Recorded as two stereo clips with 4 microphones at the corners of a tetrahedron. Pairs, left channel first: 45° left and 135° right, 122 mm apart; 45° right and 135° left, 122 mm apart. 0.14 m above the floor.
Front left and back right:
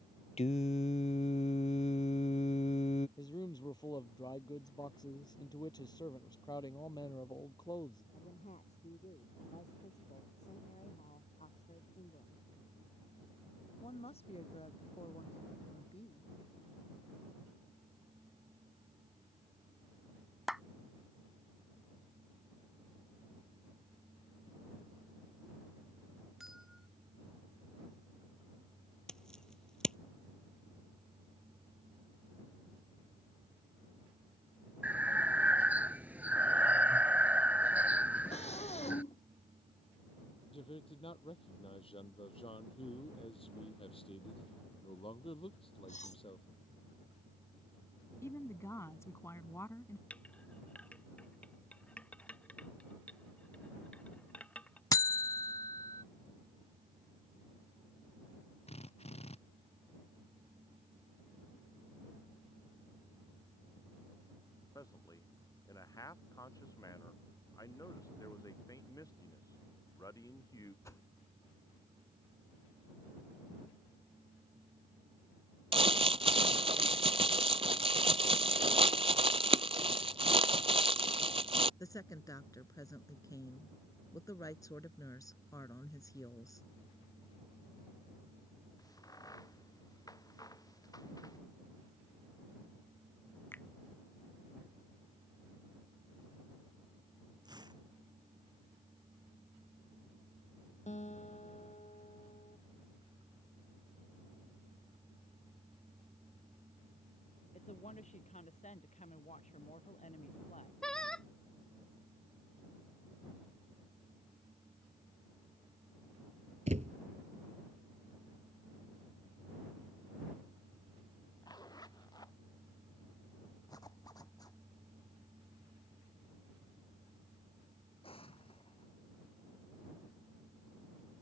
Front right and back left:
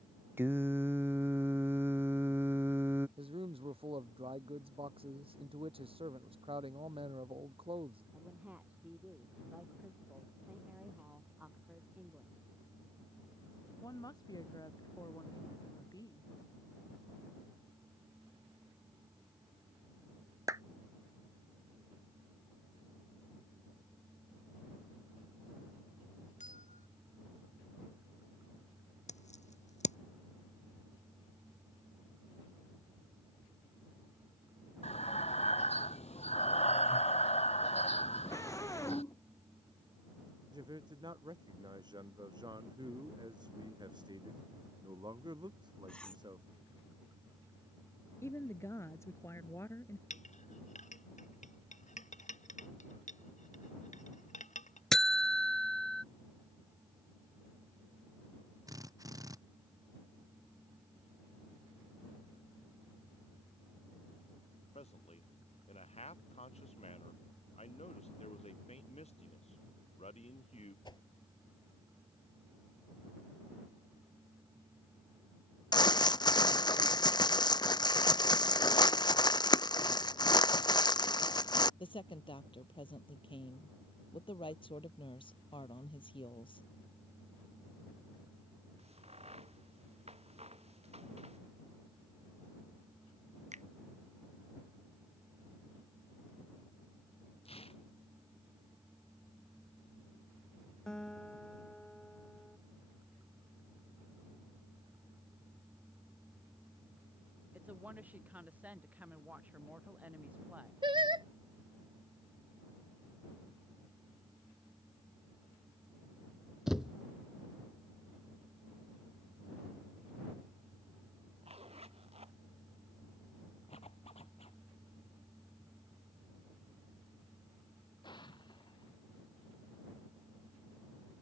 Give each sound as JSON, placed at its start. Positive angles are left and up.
{"t": 0.4, "sound": "singing", "azimuth_deg": 65}
{"t": 3.2, "sound": "a man speaking", "azimuth_deg": 100}
{"t": 8.1, "sound": "a woman speaking", "azimuth_deg": 55}
{"t": 13.8, "sound": "a woman speaking", "azimuth_deg": 10}
{"t": 20.5, "sound": "a clap", "azimuth_deg": 140}
{"t": 26.4, "sound": "a bell", "azimuth_deg": -50}
{"t": 29.1, "sound": "scissors", "azimuth_deg": -40}
{"t": 34.8, "sound": "breathing", "azimuth_deg": -60}
{"t": 38.2, "sound": "a scream", "azimuth_deg": 20}
{"t": 40.5, "sound": "a man speaking", "azimuth_deg": 85}
{"t": 45.9, "sound": "cutlery clinking", "azimuth_deg": 35}
{"t": 48.2, "sound": "a woman speaking", "azimuth_deg": 0}
{"t": 50.1, "sound": "a clink", "azimuth_deg": -35}
{"t": 54.9, "sound": "a buzzer", "azimuth_deg": 35}
{"t": 58.7, "sound": "a drill", "azimuth_deg": 75}
{"t": 64.8, "sound": "a man speaking", "azimuth_deg": -15}
{"t": 70.8, "sound": "a whoosh", "azimuth_deg": -10}
{"t": 75.7, "sound": "crumpling", "azimuth_deg": -100}
{"t": 81.8, "sound": "a woman speaking", "azimuth_deg": -10}
{"t": 88.8, "sound": "a crack", "azimuth_deg": 105}
{"t": 93.5, "sound": "a finger snap", "azimuth_deg": 120}
{"t": 97.5, "sound": "tearing paper", "azimuth_deg": -80}
{"t": 100.9, "sound": "a guitar", "azimuth_deg": 40}
{"t": 107.5, "sound": "a woman speaking", "azimuth_deg": 60}
{"t": 110.8, "sound": "singing", "azimuth_deg": 125}
{"t": 116.7, "sound": "a thud", "azimuth_deg": -140}
{"t": 121.4, "sound": "a zipper", "azimuth_deg": 100}
{"t": 123.7, "sound": "a zipper", "azimuth_deg": -15}
{"t": 128.0, "sound": "an explosion", "azimuth_deg": 5}